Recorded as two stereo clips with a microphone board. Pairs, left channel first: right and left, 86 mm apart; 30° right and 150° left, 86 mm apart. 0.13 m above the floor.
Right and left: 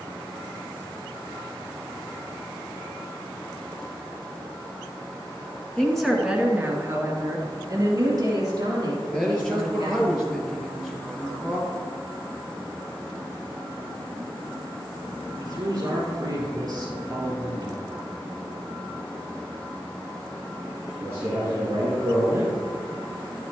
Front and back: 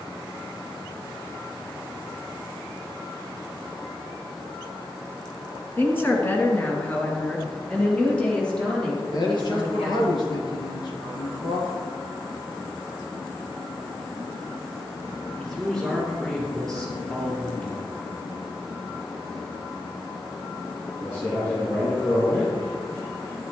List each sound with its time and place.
5.8 s a woman speaking: 30° right, 1.5 m; by 10.1 s 50° left, 5.5 m
9.1 s a man speaking: 5° right, 2 m
15.4 s a man speaking: 55° left, 3.5 m
21.0 s a man speaking: 30° left, 3 m